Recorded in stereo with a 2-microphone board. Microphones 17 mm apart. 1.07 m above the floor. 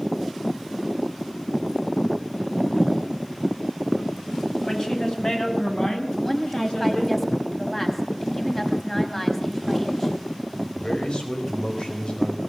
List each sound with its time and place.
4.7 s a woman speaking: 30° left (ahead or behind), 6 m; by 7.2 s 45° left (ahead or behind), 8.5 m
6.2 s a woman speaking: 25° left (ahead or behind), 5.5 m
10.8 s a man speaking: 65° left (ahead or behind), 5.5 m